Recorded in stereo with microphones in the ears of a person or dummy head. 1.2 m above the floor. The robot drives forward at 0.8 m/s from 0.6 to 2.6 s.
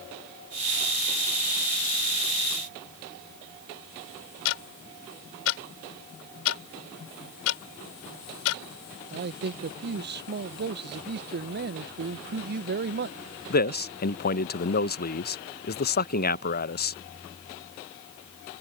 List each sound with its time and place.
4.5 s ticking: 70° left (ahead or behind)
9.1 s a man speaking: 50° right (ahead or behind)
13.5 s a man speaking: 45° left (ahead or behind)